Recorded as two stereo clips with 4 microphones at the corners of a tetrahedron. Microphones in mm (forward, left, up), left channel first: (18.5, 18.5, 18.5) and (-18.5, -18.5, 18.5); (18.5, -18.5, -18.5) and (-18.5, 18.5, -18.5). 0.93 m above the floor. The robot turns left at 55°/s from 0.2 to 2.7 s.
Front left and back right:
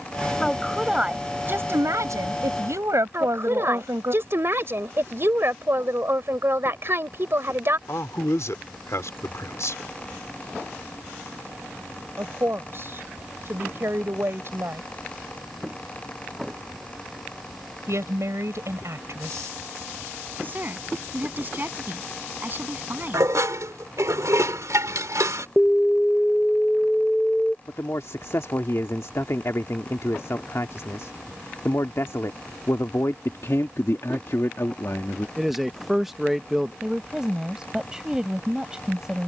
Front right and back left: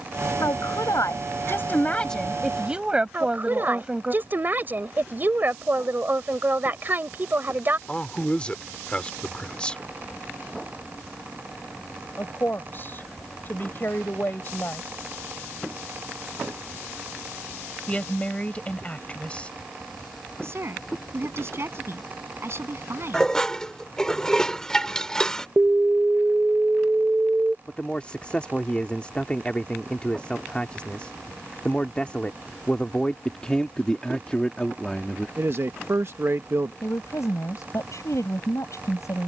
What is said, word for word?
How could I? Just imagine if you were a poor How little I? orphan girl. Just imagine if you were a poor little orphan girl that kind people had adopted. Ah, who is it? Asked the prince. A corpse to be carried away tonight. He has married an actress. Sir, you have distracted me. I shall be fine. But the more successful he is in stuffing everything into his self-consciousness, the more desolate will the void. It came to the accurate outline of it. It is a first-rate building. They were prisoners, but treated with much consideration.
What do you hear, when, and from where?
0.4 s a woman speaking: 30° right; by 4.1 s 155° right
3.1 s a woman speaking: 175° right
7.9 s a man speaking: 25° left
12.2 s a woman speaking: 95° right
17.9 s a woman speaking: 115° right
20.4 s a woman speaking: 170° left
23.1 s dishes clattering: 125° right
25.6 s an alarm: 105° left
27.6 s a man speaking: 20° left
33.2 s a man speaking: 25° left
35.4 s a man speaking: 140° left
36.8 s a woman speaking: 60° right